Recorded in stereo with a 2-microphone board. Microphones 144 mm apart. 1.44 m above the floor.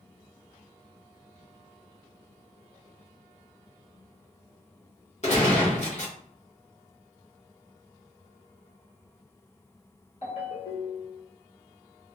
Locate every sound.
5.2 s a gunshot: 50° left (ahead or behind), 1.1 m
10.2 s a ringtone: 50° left (ahead or behind), 1.5 m